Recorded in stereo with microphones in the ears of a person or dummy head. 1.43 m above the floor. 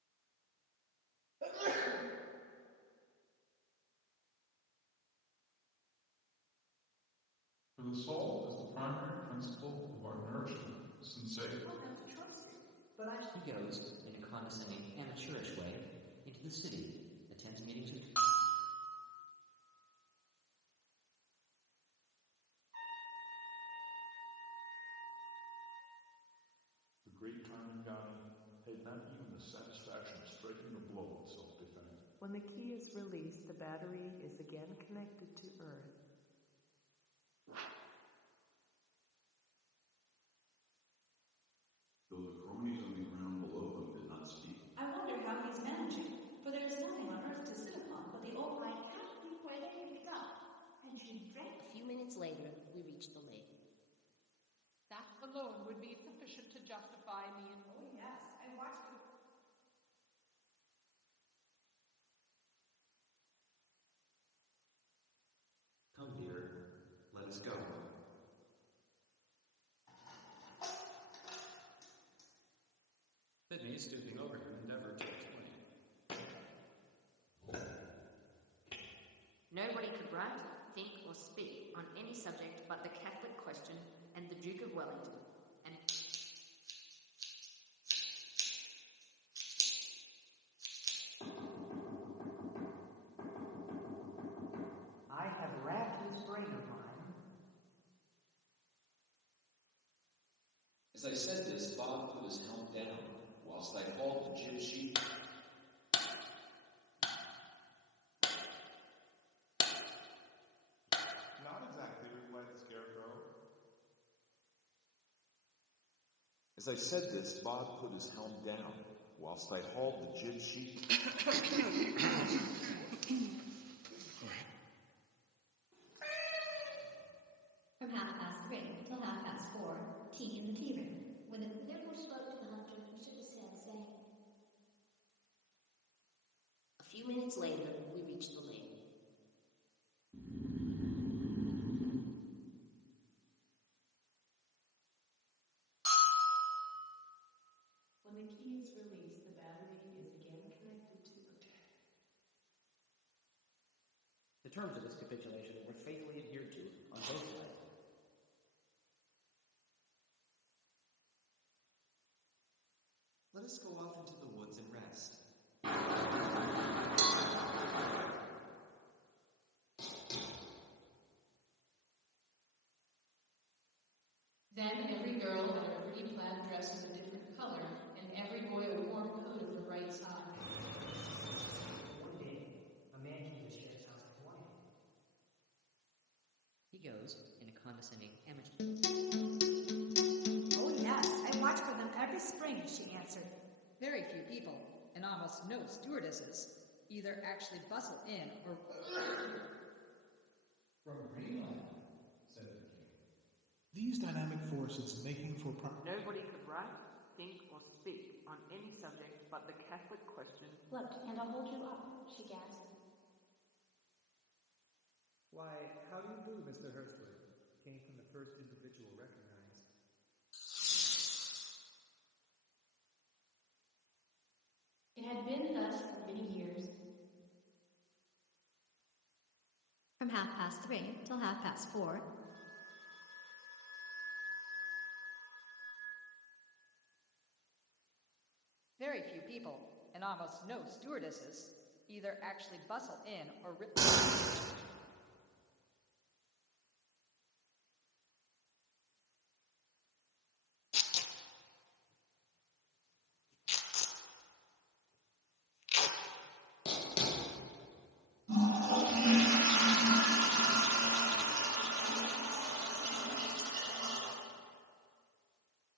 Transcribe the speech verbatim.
He goes, in a condescending, amateurish way, into the city, attends meetings and... The great Carmen Gana had not even the satisfaction of striking a blow of self-defense. When the key is released, the battery is again connected to Earth. Though the cronies on the ground below them did not speak. I wonder how he's managing, for there is nothing on Earth to sit upon but the old I can't think where they picked up. And she drank. A few minutes later, we reached the lake. That alone would be sufficient to justify me in... Oh, yes, I watched it. Come, dear. Let us go. Sydney, stooping over him, endeavored to explain. Nobody could write, think, or speak on any subject but the Catholic question and the Duke of Wellington, and... I have racked this brain of mine. As I said this, Bob put his helm down, whilst I hauled the jib sheet. Not exactly, replied the Scarecrow. As I said this, Bob put his helm down, whilst I hauled the jib sheet. From half past three till half past four, tea in the tea room. When the Liverpool spoke to the hunter, he shook his head, saying... A few minutes later, we reached the lake. When the key is released, the battery is again connected to the... The terms of this capitulation were faithfully adhered to on both sides. Let us go off into the woods and rest. Then every girl had a pretty plaid dress of a different color, and every boy a warm coat of the right side. One day, a man came to share time with his wife. He goes, in a condescending amateur... Oh yes, I watch for them every spring, she answered. Very few people, and almost no stewardesses, either actually bustle in or... From Greenland, said the king. These dynamic forces making for... Pro- Nobody could write, think, or speak on any subject but the Catholic question. Look, and I'll hold you up, she gasped. Why, how do you do, Mister Hurstwood? Came from the first individual recognized. It had been thus for many years. From half past three till half past four. Very few people, and almost no stewardesses, either actually bustle in or... Ri-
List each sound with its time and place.
1.4 s a sneeze: 40° right (ahead or behind), 0.9 m
7.8 s a man speaking: 10° left (ahead or behind), 3 m
11.7 s a woman speaking: 5° right (ahead or behind), 2.5 m
13.3 s a man speaking: 35° right (ahead or behind), 1.1 m
18.2 s a bell: 5° left (ahead or behind), 0.8 m
22.7 s a trumpet: 60° right (ahead or behind), 2.5 m
27.1 s a man speaking: 25° right (ahead or behind), 1.3 m
32.2 s a woman speaking: 10° left (ahead or behind), 0.7 m
37.5 s a whoosh: 75° right (ahead or behind), 0.7 m
42.1 s a man speaking: 20° right (ahead or behind), 2 m
44.8 s a woman speaking: 30° right (ahead or behind), 3 m
48.6 s a woman speaking: 10° right (ahead or behind), 2 m
51.6 s a woman speaking: 55° left (ahead or behind), 0.6 m
54.9 s a woman speaking: 5° right (ahead or behind), 0.9 m
57.7 s a woman speaking: 50° right (ahead or behind), 2 m
65.9 s a man speaking: 80° right, 2 m
69.9 s a dropped coin: 25° left (ahead or behind), 3 m
73.5 s a man speaking: 70° right (ahead or behind), 0.9 m
75.0 s a clap: 25° left (ahead or behind), 1.3 m
79.5 s a woman speaking: 70° right (ahead or behind), 1.0 m
85.9 s scissors: 15° right (ahead or behind), 1.1 m
91.2 s knocking: 25° left (ahead or behind), 3.5 m
95.1 s a man speaking: 15° right (ahead or behind), 1.4 m
100.9 s a man speaking: 20° right (ahead or behind), 2.5 m
105.0 s a clunk: 30° left (ahead or behind), 0.7 m
111.4 s a man speaking: 25° left (ahead or behind), 1.3 m
116.6 s a man speaking: 15° left (ahead or behind), 0.7 m
120.8 s throat clearing: 45° right (ahead or behind), 0.5 m
125.7 s a cat meowing: 15° right (ahead or behind), 2.0 m
127.8 s a woman speaking: 30° right (ahead or behind), 1.8 m
131.6 s a woman speaking: 80° right, 2 m
136.8 s a woman speaking: 70° left (ahead or behind), 1.3 m
140.1 s snoring: 5° right (ahead or behind), 0.5 m
145.8 s a bell: centre (ahead or behind), 3.5 m
148.0 s a woman speaking: 10° left (ahead or behind), 4 m
151.4 s whispering: 20° right (ahead or behind), 2 m
154.4 s a man speaking: 40° left (ahead or behind), 0.7 m
156.9 s chopping: 35° right (ahead or behind), 1.1 m
163.3 s a man speaking: 65° right (ahead or behind), 1.1 m
165.6 s knocking: 25° right (ahead or behind), 3 m
167.0 s a cowbell: 60° right (ahead or behind), 1.0 m
169.8 s writing: 30° left (ahead or behind), 3.5 m
174.5 s a woman speaking: 50° right (ahead or behind), 2.5 m
180.3 s a squeak: 15° left (ahead or behind), 3 m
181.9 s a man speaking: 65° right (ahead or behind), 3 m
186.7 s a man speaking: 45° right (ahead or behind), 0.6 m
188.6 s a guitar: 55° left (ahead or behind), 0.5 m
190.6 s a woman speaking: 60° right (ahead or behind), 0.7 m
193.8 s a woman speaking: 55° left (ahead or behind), 0.5 m
198.7 s a sneeze: 20° right (ahead or behind), 3.5 m
200.8 s a man speaking: 10° left (ahead or behind), 3.5 m
203.7 s a man speaking: 30° right (ahead or behind), 0.6 m
205.8 s a woman speaking: 10° right (ahead or behind), 0.6 m
210.7 s a woman speaking: 5° left (ahead or behind), 1.6 m
215.3 s a man speaking: 10° right (ahead or behind), 0.6 m
220.3 s laughter: 65° left (ahead or behind), 0.6 m
225.0 s a woman speaking: centre (ahead or behind), 3 m
230.0 s a woman speaking: 60° left (ahead or behind), 0.6 m
232.2 s a flute: 20° left (ahead or behind), 3 m
238.8 s a woman speaking: 5° right (ahead or behind), 0.6 m
243.8 s an explosion: 15° right (ahead or behind), 0.5 m
250.7 s tearing paper: 40° left (ahead or behind), 0.6 m
256.6 s writing: 35° left (ahead or behind), 1.4 m
258.3 s a toilet flushing: 40° right (ahead or behind), 2.5 m